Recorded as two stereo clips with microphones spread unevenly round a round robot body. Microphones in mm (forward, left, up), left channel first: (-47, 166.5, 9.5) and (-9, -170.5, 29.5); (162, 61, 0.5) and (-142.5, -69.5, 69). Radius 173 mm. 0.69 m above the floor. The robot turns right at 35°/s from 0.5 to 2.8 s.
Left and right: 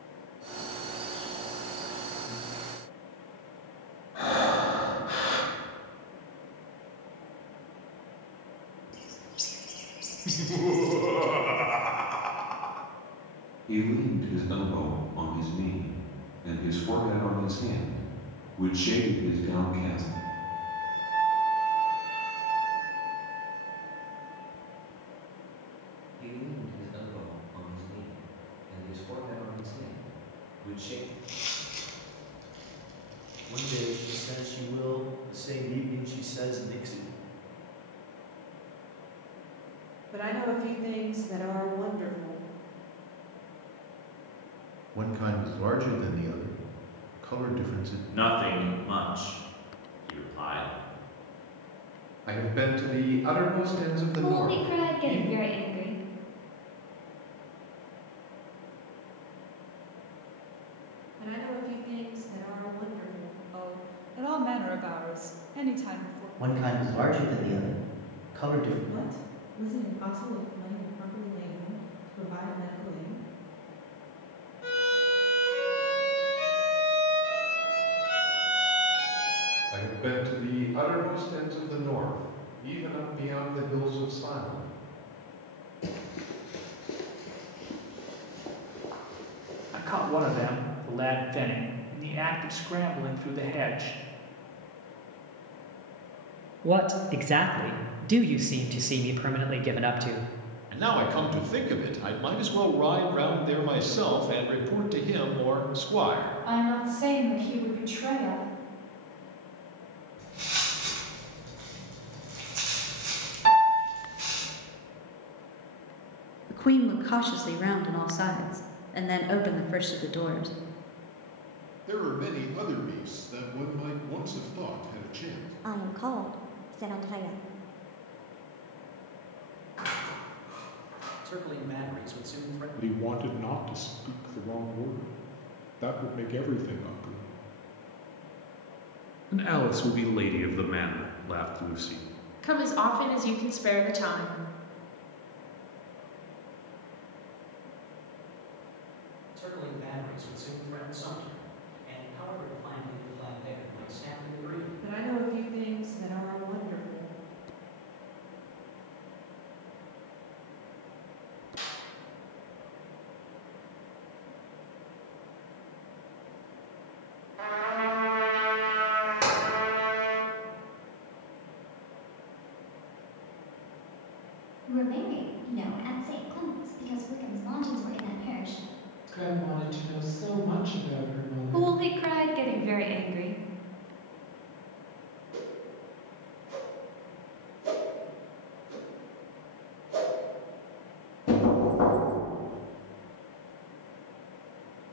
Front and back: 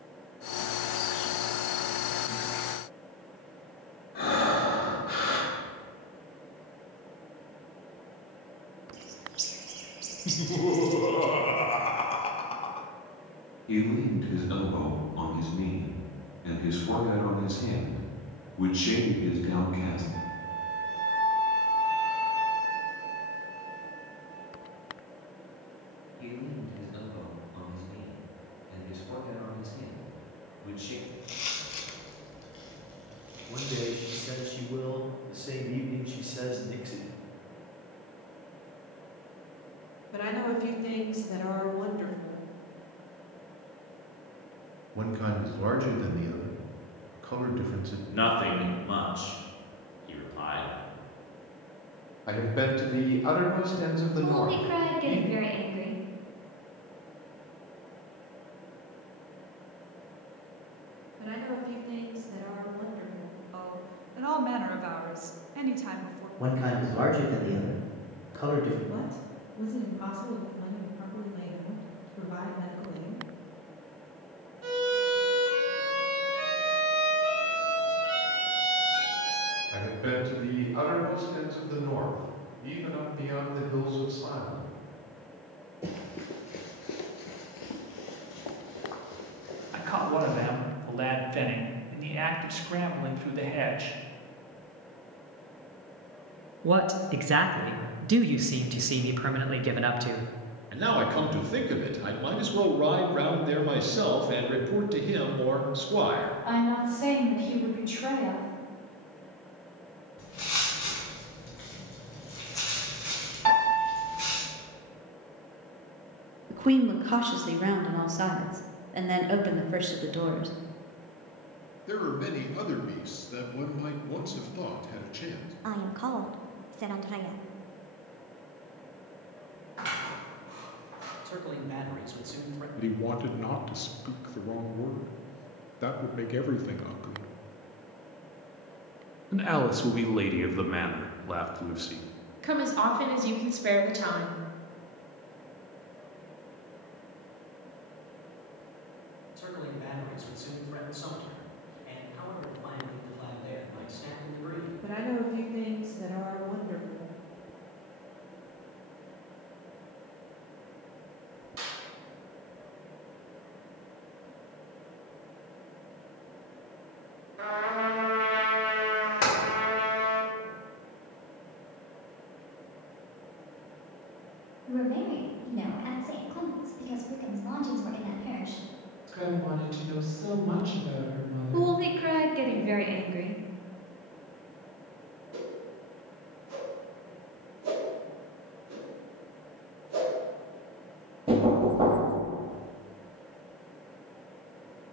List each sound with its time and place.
4.2 s breathing: 85° left, 1.2 m
8.9 s a bird: 165° left, 0.7 m
10.2 s laughter: 20° left, 0.5 m
13.7 s a man speaking: 25° left, 1.5 m
20.1 s a flute: 95° right, 1.2 m
26.2 s a man speaking: 15° right, 3.5 m
31.1 s footsteps: 70° left, 1.0 m; by 34.5 s 95° right, 1.5 m
33.5 s a man speaking: 65° right, 1.5 m
40.1 s a woman speaking: straight ahead, 1.2 m
45.0 s a man speaking: 110° right, 1.0 m
48.1 s a man speaking: 55° left, 1.4 m
52.3 s a man speaking: 35° right, 1.3 m
54.2 s a woman speaking: 160° left, 0.9 m
61.2 s a woman speaking: 115° right, 1.3 m
63.5 s a woman speaking: 150° right, 0.8 m
66.4 s a man speaking: 70° right, 1.7 m
68.9 s a woman speaking: 60° left, 1.2 m
74.6 s a violin: 155° left, 2 m
79.7 s a man speaking: 155° right, 3 m
85.8 s running footsteps: 130° left, 1.0 m; by 90.5 s straight ahead, 3 m
89.7 s a man speaking: 165° right, 1.1 m
96.6 s a man speaking: 130° right, 0.6 m
100.7 s a man speaking: 95° right, 0.9 m
106.4 s a woman speaking: 40° right, 3.5 m
110.2 s footsteps: 15° right, 2.5 m; by 114.5 s 105° right, 2 m
113.5 s a piano: 130° right, 1.8 m
116.5 s a woman speaking: 130° left, 0.6 m
121.9 s a man speaking: 20° right, 0.9 m
125.6 s a woman speaking: 165° right, 0.6 m
129.8 s scissors: 145° left, 2.5 m
131.2 s a man speaking: 130° right, 1.1 m
132.8 s a man speaking: 40° left, 0.6 m
139.3 s a man speaking: 95° left, 0.6 m
142.4 s a woman speaking: 140° left, 0.9 m
149.4 s a man speaking: 20° right, 2.5 m
154.8 s a woman speaking: 65° right, 0.8 m
161.6 s a snare drum: 165° left, 3 m
167.4 s a trumpet: 95° right, 1.5 m
169.2 s tapping: 20° right, 3 m
174.7 s a woman speaking: 95° left, 1.9 m
179.1 s a woman speaking: 150° left, 3 m
181.5 s a woman speaking: 90° right, 1.0 m
185.3 s a whoosh: 110° right, 1.8 m
191.3 s knocking: 120° left, 0.6 m